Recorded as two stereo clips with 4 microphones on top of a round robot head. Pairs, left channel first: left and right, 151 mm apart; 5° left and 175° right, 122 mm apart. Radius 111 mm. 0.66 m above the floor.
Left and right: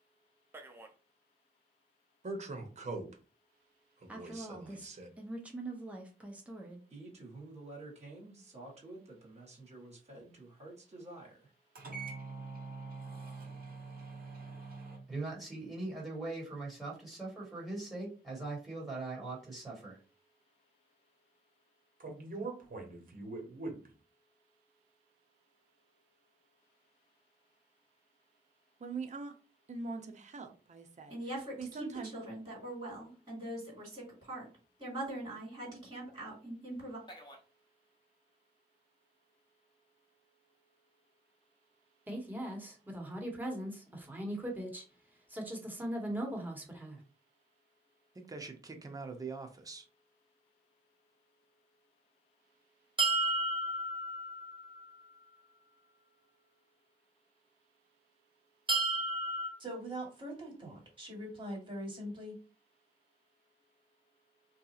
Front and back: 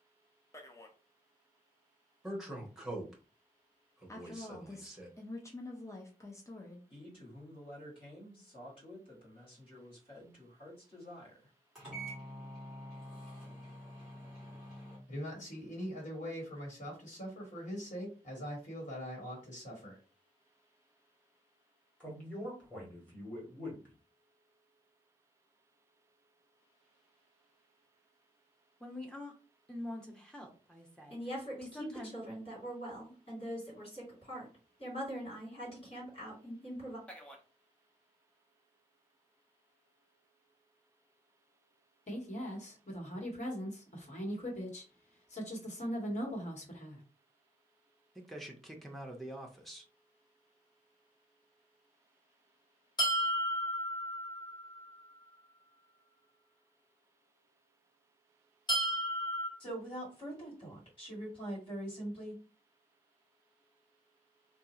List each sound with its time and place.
0.5 s a man speaking: 30° right, 0.5 m
2.2 s a man speaking: 90° right, 1.0 m
4.1 s a woman speaking: 20° right, 0.7 m
6.9 s a man speaking: 50° right, 1.7 m
11.8 s a microwave: 90° right, 1.4 m
15.1 s a man speaking: 5° right, 1.5 m
22.0 s a man speaking: 80° right, 1.4 m
28.8 s a woman speaking: 80° right, 0.7 m
31.1 s a woman speaking: 30° right, 2 m
37.1 s a man speaking: 75° left, 0.8 m
42.1 s a woman speaking: 15° right, 1.4 m
48.1 s a man speaking: 85° right, 0.7 m
53.0 s a bell: 45° right, 1.1 m
59.6 s a woman speaking: 35° right, 2 m